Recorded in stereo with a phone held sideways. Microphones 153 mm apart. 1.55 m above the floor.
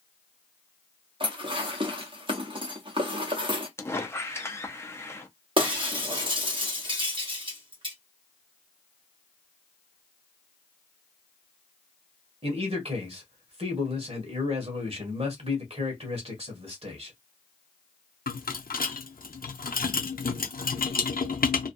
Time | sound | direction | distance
1.2 | dishes clattering | 35° right (ahead or behind) | 1.0 m
3.8 | a squeak | 15° left (ahead or behind) | 0.5 m
5.6 | breaking glass | 35° right (ahead or behind) | 1.0 m
12.4 | a man speaking | 45° right (ahead or behind) | 1.1 m
18.3 | a rattle | 85° left | 0.5 m